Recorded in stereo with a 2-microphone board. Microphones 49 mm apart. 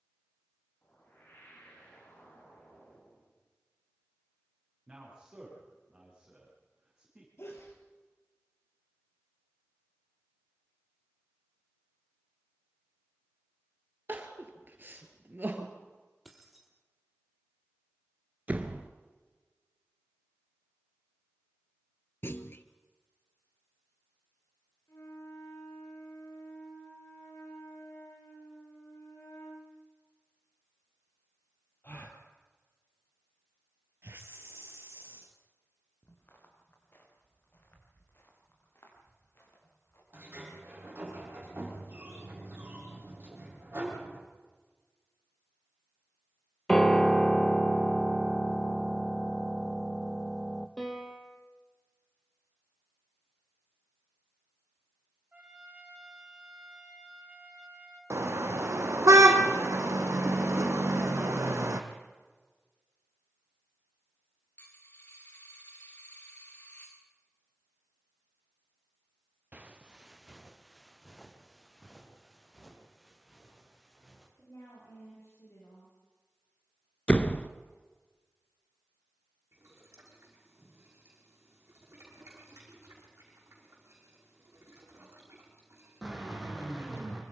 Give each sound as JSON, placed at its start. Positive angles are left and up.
{"t": 0.8, "sound": "a whoosh", "side_deg": 45, "distance_m": 6.5}
{"t": 4.9, "sound": "a man speaking", "side_deg": -20, "distance_m": 8.5}
{"t": 7.4, "sound": "a sneeze", "side_deg": 55, "distance_m": 2.0}
{"t": 14.1, "sound": "crying", "side_deg": -40, "distance_m": 2.0}
{"t": 16.2, "sound": "keys jangling", "side_deg": 0, "distance_m": 2.5}
{"t": 18.5, "sound": "a door slam", "side_deg": -30, "distance_m": 1.4}
{"t": 22.2, "sound": "a clunk", "side_deg": 45, "distance_m": 0.9}
{"t": 24.9, "sound": "a flute", "side_deg": 70, "distance_m": 5.5}
{"t": 31.8, "sound": "a gasp", "side_deg": 35, "distance_m": 2.0}
{"t": 34.0, "sound": "a hiss", "side_deg": -55, "distance_m": 2.0}
{"t": 36.0, "sound": "footsteps", "side_deg": 40, "distance_m": 4.5}
{"t": 40.1, "sound": "a sliding door", "side_deg": -40, "distance_m": 4.5}
{"t": 46.7, "sound": "a piano", "side_deg": 10, "distance_m": 0.9}
{"t": 50.8, "sound": "a piano", "side_deg": 10, "distance_m": 2.5}
{"t": 55.3, "sound": "a trumpet", "side_deg": -25, "distance_m": 4.5}
{"t": 58.1, "sound": "a car horn", "side_deg": -75, "distance_m": 2.0}
{"t": 64.6, "sound": "a dropped coin", "side_deg": 40, "distance_m": 5.0}
{"t": 69.5, "sound": "footsteps", "side_deg": -30, "distance_m": 0.5}
{"t": 74.4, "sound": "a woman speaking", "side_deg": 75, "distance_m": 8.0}
{"t": 77.1, "sound": "a door slam", "side_deg": 25, "distance_m": 0.9}
{"t": 79.5, "sound": "boiling", "side_deg": -60, "distance_m": 5.5}
{"t": 86.0, "sound": "a drill", "side_deg": 5, "distance_m": 4.5}